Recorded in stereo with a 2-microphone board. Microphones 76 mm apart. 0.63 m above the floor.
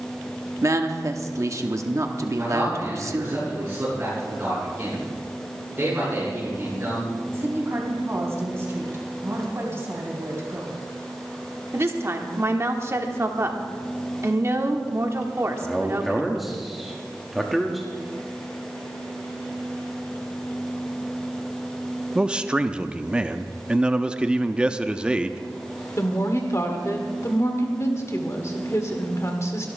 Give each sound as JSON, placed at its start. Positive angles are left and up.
{"t": 0.6, "sound": "a woman speaking", "side_deg": -45, "distance_m": 1.0}
{"t": 2.4, "sound": "a man speaking", "side_deg": -25, "distance_m": 7.0}
{"t": 7.3, "sound": "a woman speaking", "side_deg": -35, "distance_m": 4.0}
{"t": 11.7, "sound": "a woman speaking", "side_deg": -40, "distance_m": 1.3}
{"t": 15.6, "sound": "a man speaking", "side_deg": 0, "distance_m": 1.2}
{"t": 22.1, "sound": "a man speaking", "side_deg": -15, "distance_m": 0.6}
{"t": 26.0, "sound": "a woman speaking", "side_deg": 45, "distance_m": 2.0}